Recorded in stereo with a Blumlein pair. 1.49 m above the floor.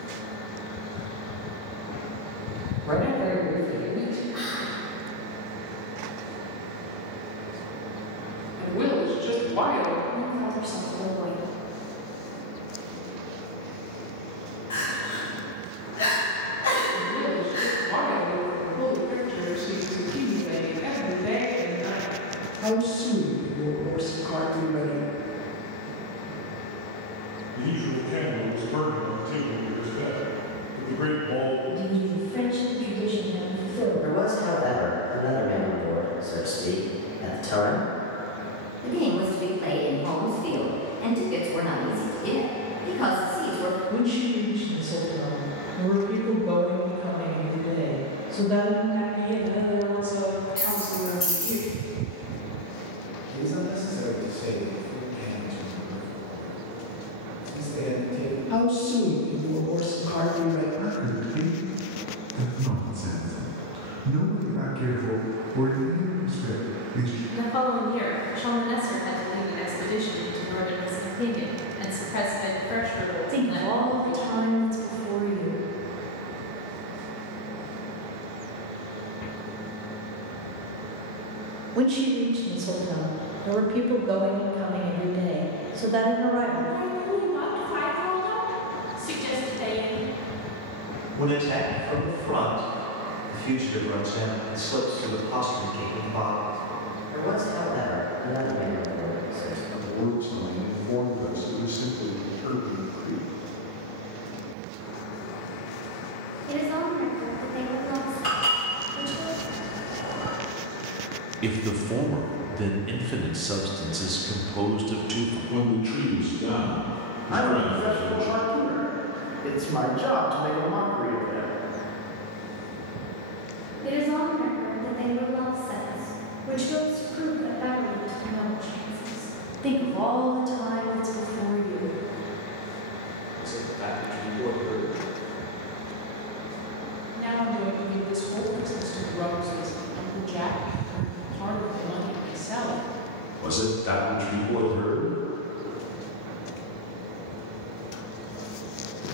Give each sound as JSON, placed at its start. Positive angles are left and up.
{"t": 2.8, "sound": "a man speaking", "azimuth_deg": 20, "distance_m": 1.6}
{"t": 4.3, "sound": "whispering", "azimuth_deg": 10, "distance_m": 0.8}
{"t": 8.6, "sound": "a woman speaking", "azimuth_deg": 35, "distance_m": 1.1}
{"t": 10.1, "sound": "a woman speaking", "azimuth_deg": 25, "distance_m": 1.0}
{"t": 14.7, "sound": "crying", "azimuth_deg": 65, "distance_m": 0.6}
{"t": 16.9, "sound": "a woman speaking", "azimuth_deg": -5, "distance_m": 1.0}
{"t": 22.6, "sound": "a woman speaking", "azimuth_deg": 15, "distance_m": 1.3}
{"t": 27.5, "sound": "a man speaking", "azimuth_deg": 60, "distance_m": 0.6}
{"t": 31.7, "sound": "a woman speaking", "azimuth_deg": 10, "distance_m": 1.2}
{"t": 34.0, "sound": "a man speaking", "azimuth_deg": 50, "distance_m": 1.7}
{"t": 38.8, "sound": "a woman speaking", "azimuth_deg": 45, "distance_m": 1.0}
{"t": 43.9, "sound": "a woman speaking", "azimuth_deg": -5, "distance_m": 0.8}
{"t": 48.9, "sound": "a woman speaking", "azimuth_deg": -70, "distance_m": 0.6}
{"t": 50.6, "sound": "keys jangling", "azimuth_deg": 30, "distance_m": 1.5}
{"t": 53.3, "sound": "a man speaking", "azimuth_deg": 30, "distance_m": 1.9}
{"t": 58.5, "sound": "a woman speaking", "azimuth_deg": 45, "distance_m": 1.3}
{"t": 60.8, "sound": "a man speaking", "azimuth_deg": -30, "distance_m": 0.8}
{"t": 67.3, "sound": "a woman speaking", "azimuth_deg": 45, "distance_m": 0.7}
{"t": 73.3, "sound": "a woman speaking", "azimuth_deg": -45, "distance_m": 0.6}
{"t": 81.8, "sound": "a woman speaking", "azimuth_deg": -35, "distance_m": 0.7}
{"t": 86.7, "sound": "a woman speaking", "azimuth_deg": 35, "distance_m": 1.2}
{"t": 91.2, "sound": "a man speaking", "azimuth_deg": 65, "distance_m": 1.9}
{"t": 97.1, "sound": "a man speaking", "azimuth_deg": 60, "distance_m": 1.7}
{"t": 99.7, "sound": "a man speaking", "azimuth_deg": 65, "distance_m": 0.6}
{"t": 106.5, "sound": "a woman speaking", "azimuth_deg": -35, "distance_m": 0.6}
{"t": 108.2, "sound": "dishes clattering", "azimuth_deg": 45, "distance_m": 1.6}
{"t": 111.4, "sound": "a man speaking", "azimuth_deg": -20, "distance_m": 0.5}
{"t": 115.5, "sound": "a man speaking", "azimuth_deg": 40, "distance_m": 1.7}
{"t": 117.3, "sound": "a man speaking", "azimuth_deg": 20, "distance_m": 1.0}
{"t": 123.8, "sound": "a woman speaking", "azimuth_deg": 0, "distance_m": 0.8}
{"t": 129.6, "sound": "a woman speaking", "azimuth_deg": -5, "distance_m": 0.9}
{"t": 133.4, "sound": "a man speaking", "azimuth_deg": 25, "distance_m": 1.2}
{"t": 137.2, "sound": "a woman speaking", "azimuth_deg": -10, "distance_m": 1.0}
{"t": 143.4, "sound": "a man speaking", "azimuth_deg": 55, "distance_m": 0.9}